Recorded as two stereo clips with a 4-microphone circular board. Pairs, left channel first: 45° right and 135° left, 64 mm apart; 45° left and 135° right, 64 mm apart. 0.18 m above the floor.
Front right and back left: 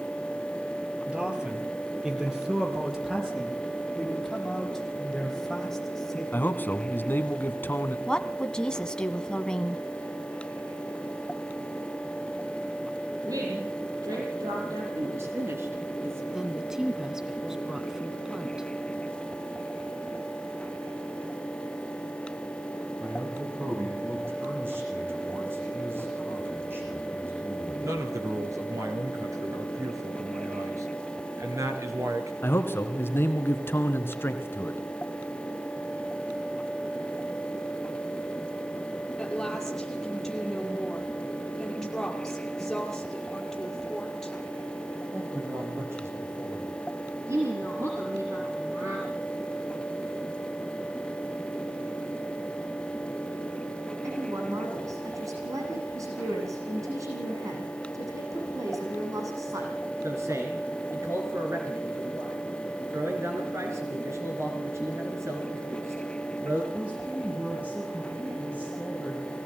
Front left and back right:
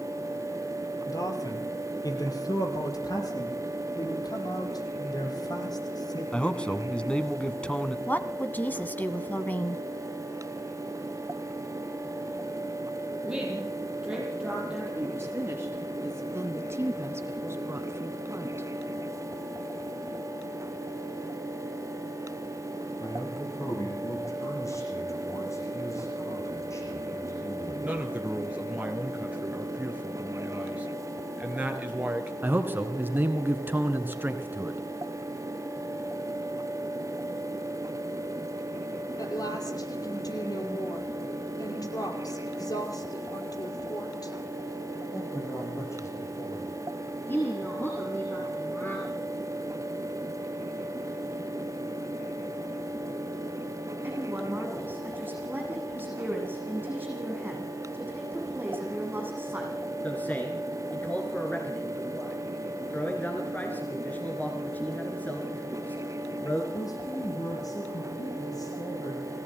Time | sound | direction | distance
1.1 | a man speaking | 60° left | 3.5 m
6.3 | a man speaking | 20° right | 1.3 m
8.1 | a woman speaking | 20° left | 1.2 m
13.2 | a woman speaking | 145° left | 7.5 m
14.9 | a woman speaking | 175° left | 4 m
16.3 | a woman speaking | 145° right | 1.7 m
23.0 | a man speaking | 85° left | 9 m
27.8 | a man speaking | 160° left | 2.5 m
32.4 | a man speaking | 85° right | 2 m
39.2 | a woman speaking | 40° left | 5.5 m
45.1 | a man speaking | 85° left | 8 m
47.3 | a woman speaking | 100° left | 3 m
54.0 | a woman speaking | 165° left | 8.5 m
60.0 | a man speaking | 105° left | 3 m
66.7 | a woman speaking | 60° left | 8 m